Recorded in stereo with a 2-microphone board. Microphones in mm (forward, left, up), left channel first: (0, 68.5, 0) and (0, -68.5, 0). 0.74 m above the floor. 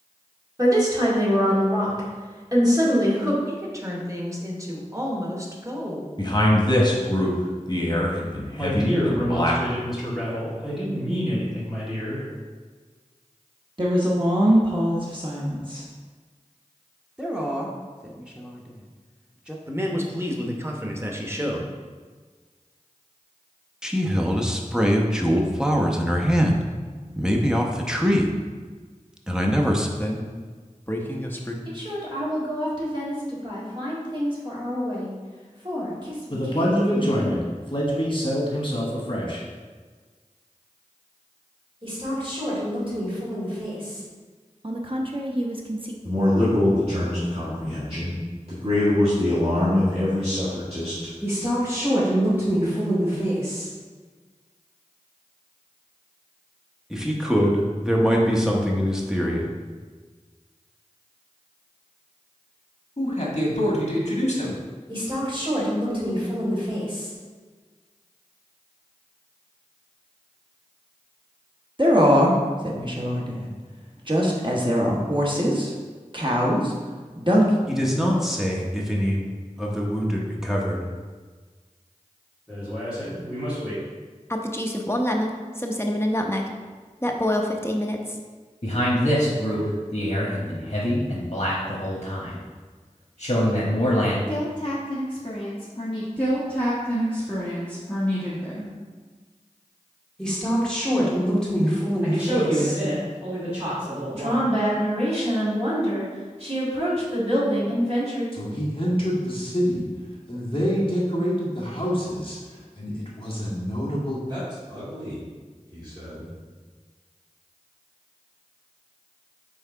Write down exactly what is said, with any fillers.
But this time they were on the rock, and suddenly Hook He could turn things into almost gold. Behind this group, the air had been "My heavy dear," and black. remonstrated Mister Rebel, "I didn't mean anything, my dear." There was a long pause of silence. "There are," said Michel Ardan. Just the man was pleased with the confidence that she showed. She held a spray of jeweled flowers in her hand, maybe off the tree. And I never spent breaking a sprig. In short, I will go off to Venice to buy fine things for our wedding. For, kiss me. With a plunge of enjoyment, Fledgeby settled himself afresh. He stopped short and looked me full in the face. On the contrary, he was conceited. The more liberal the terms of comprehension, the greater was the alarm of every separatist. He stopped short and looked me full in the face. If he could, there might be something in his theory. Who had the authority to introduce him? He stopped short and looked me full in the face. There are, said Michel Ardan, just as there are horses, cows, donkeys. He does not say if any of the wounded recovered. That is why I said we must wait. Add the juice of one lemon, some cinnamon and nutmeg. Let boil fifteen minutes. Behind this group, the air had been heavy and black the whole time, showing that more light, skill, tact, and experience are needed. Skill, tact, and experience are needed there. He stopped short and looked me full in the face. I can show you in a minute. Only the chalk's a little drawn by admiration and wonder, she approached the building and ventured. So he entered the city, and they decorated the houses, and it was a notable. That's ugly, he said.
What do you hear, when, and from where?
0.6 s a woman speaking: 30° right (ahead or behind), 1.8 m
3.5 s a woman speaking: 25° right (ahead or behind), 0.9 m
6.2 s a man speaking: 35° left (ahead or behind), 1.0 m
8.6 s a man speaking: 5° right (ahead or behind), 1.9 m
13.8 s a woman speaking: 40° right (ahead or behind), 0.7 m
17.2 s a woman speaking: 5° right (ahead or behind), 0.6 m
19.7 s a man speaking: 20° right (ahead or behind), 0.7 m
23.8 s a man speaking: 5° right (ahead or behind), 0.6 m
30.0 s a man speaking: 15° left (ahead or behind), 0.7 m
31.6 s a woman speaking: 35° right (ahead or behind), 1.8 m
36.3 s a man speaking: 40° left (ahead or behind), 1.3 m
41.8 s a woman speaking: 45° right (ahead or behind), 2.5 m
44.6 s a woman speaking: 45° right (ahead or behind), 0.5 m
46.0 s a man speaking: 50° right (ahead or behind), 1.4 m
51.2 s a woman speaking: 15° right (ahead or behind), 1.9 m
56.9 s a man speaking: 5° right (ahead or behind), 0.9 m
63.0 s a man speaking: 60° left (ahead or behind), 1.5 m
64.9 s a woman speaking: 40° right (ahead or behind), 2.5 m
71.8 s a woman speaking: 40° right (ahead or behind), 1.0 m
77.7 s a man speaking: 5° right (ahead or behind), 1.0 m
82.5 s a man speaking: 5° right (ahead or behind), 2 m
84.3 s a woman speaking: 20° left (ahead or behind), 0.5 m
88.6 s a man speaking: 60° left (ahead or behind), 1.0 m
94.3 s a woman speaking: 40° left (ahead or behind), 0.9 m
96.2 s a woman speaking: 10° left (ahead or behind), 1.1 m
100.2 s a woman speaking: 5° left (ahead or behind), 1.9 m
102.0 s a man speaking: 50° right (ahead or behind), 1.6 m
104.1 s a woman speaking: 50° right (ahead or behind), 2.5 m
108.3 s a man speaking: 40° left (ahead or behind), 1.6 m
114.3 s a man speaking: 40° right (ahead or behind), 2.5 m